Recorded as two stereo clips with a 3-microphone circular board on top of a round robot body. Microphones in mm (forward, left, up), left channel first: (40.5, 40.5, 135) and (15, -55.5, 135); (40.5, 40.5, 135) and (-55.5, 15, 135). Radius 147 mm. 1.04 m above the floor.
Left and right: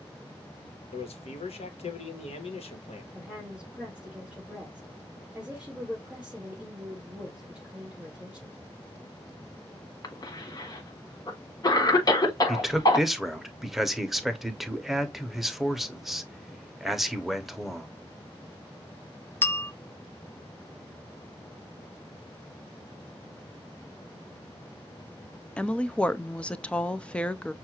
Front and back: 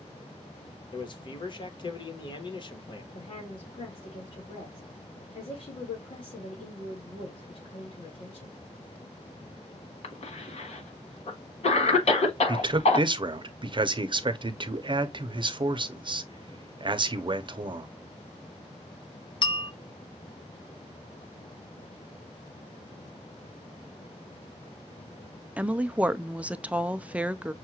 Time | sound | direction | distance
0.9 | a man speaking | 55° left | 1.1 m
3.1 | a woman speaking | 25° right | 4 m
10.0 | a cough | 25° left | 2 m
12.5 | a man speaking | 165° left | 0.8 m
19.4 | a bell | 15° left | 0.6 m
25.6 | a woman speaking | 135° left | 0.6 m